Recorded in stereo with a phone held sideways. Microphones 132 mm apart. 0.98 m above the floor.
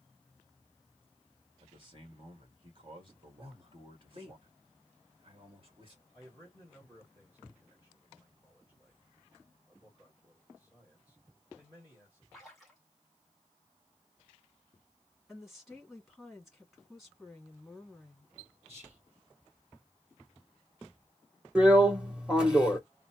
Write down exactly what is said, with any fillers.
At the same moment, he caused the locked door to fly. I almost whispered. I have written a number of things in connection with my college life. A book on political science, and many essays. And the stately pines kept whispering and murmuring. Drill on door.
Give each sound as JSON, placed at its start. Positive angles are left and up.
{"t": 1.6, "sound": "a man speaking", "side_deg": -40, "distance_m": 1.8}
{"t": 3.4, "sound": "a man speaking", "side_deg": -45, "distance_m": 1.8}
{"t": 6.1, "sound": "a man speaking", "side_deg": -15, "distance_m": 2.0}
{"t": 12.3, "sound": "a splash", "side_deg": 0, "distance_m": 1.9}
{"t": 15.3, "sound": "a woman speaking", "side_deg": 0, "distance_m": 2.0}
{"t": 18.7, "sound": "whispering", "side_deg": -50, "distance_m": 1.2}
{"t": 21.6, "sound": "a drill", "side_deg": -5, "distance_m": 1.5}